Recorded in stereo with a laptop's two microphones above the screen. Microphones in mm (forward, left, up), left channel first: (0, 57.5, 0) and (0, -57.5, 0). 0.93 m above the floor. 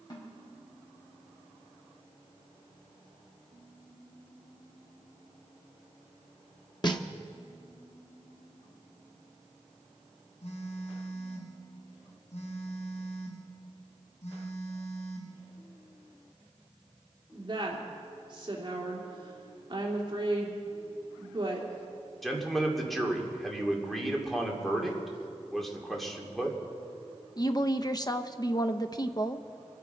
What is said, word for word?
That, said Howard, I am afraid, but... Gentlemen of the jury, have you agreed upon a verdict? Was the question put. You believe yourself to be one of the people?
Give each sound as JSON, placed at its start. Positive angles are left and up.
{"t": 0.1, "sound": "a snare drum", "side_deg": 40, "distance_m": 5.0}
{"t": 6.8, "sound": "a snare drum", "side_deg": 40, "distance_m": 0.7}
{"t": 10.4, "sound": "a phone buzzing", "side_deg": 70, "distance_m": 3.5}
{"t": 17.3, "sound": "a woman speaking", "side_deg": -40, "distance_m": 2.5}
{"t": 22.2, "sound": "a man speaking", "side_deg": 0, "distance_m": 2.5}
{"t": 27.4, "sound": "a woman speaking", "side_deg": 35, "distance_m": 0.7}